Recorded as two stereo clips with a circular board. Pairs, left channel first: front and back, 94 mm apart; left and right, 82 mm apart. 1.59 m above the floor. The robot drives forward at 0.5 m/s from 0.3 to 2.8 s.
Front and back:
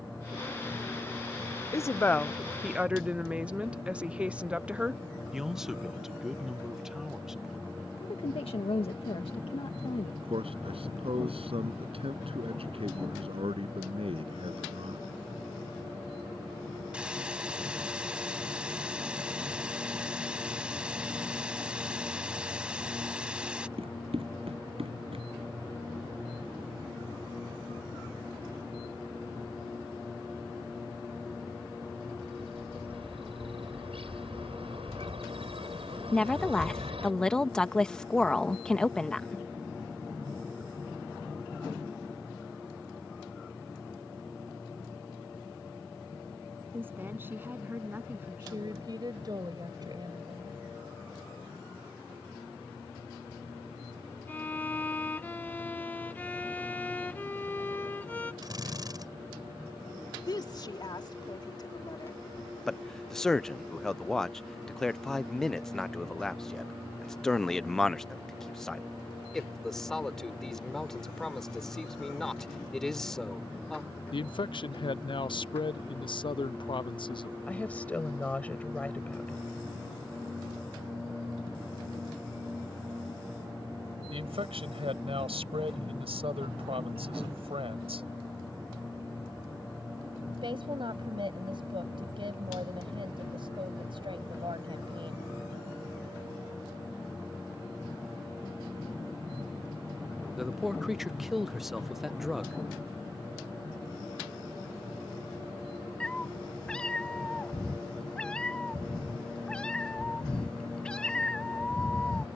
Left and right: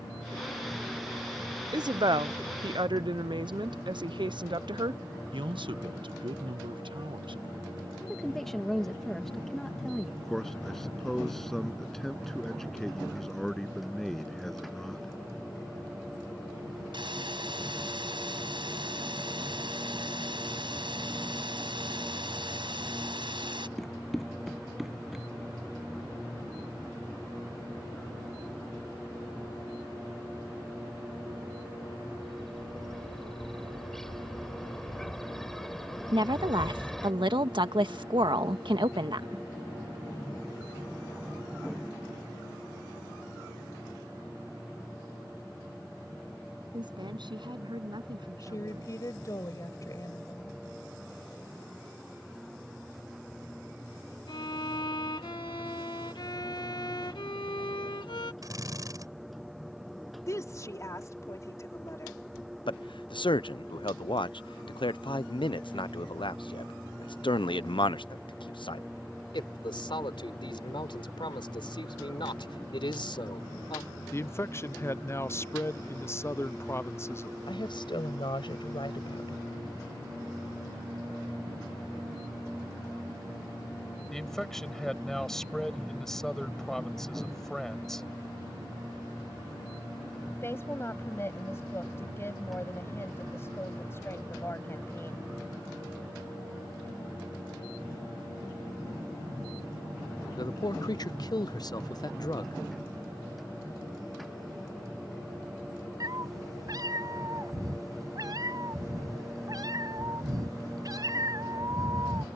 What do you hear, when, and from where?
1.7 s a woman speaking: 55° right; by 5.0 s 105° right
5.3 s a man speaking: 95° right
8.0 s a woman speaking: 5° left
10.2 s a man speaking: 175° left
16.9 s a hiss: 100° right
23.8 s running footsteps: 175° left; by 25.2 s 175° right
32.2 s a bird: 175° left
36.1 s a woman speaking: 80° right
46.7 s a woman speaking: 110° right
48.4 s a woman speaking: 135° left
54.3 s a violin: 70° left
58.4 s a drill: 135° right
60.3 s a woman speaking: 40° left
62.7 s a man speaking: 85° left
69.3 s a man speaking: 85° left
74.1 s a man speaking: 30° left
77.5 s a woman speaking: 75° left
84.1 s a man speaking: 175° left
90.4 s a woman speaking: 150° left
100.4 s a man speaking: 95° left
106.0 s a cat meowing: 80° right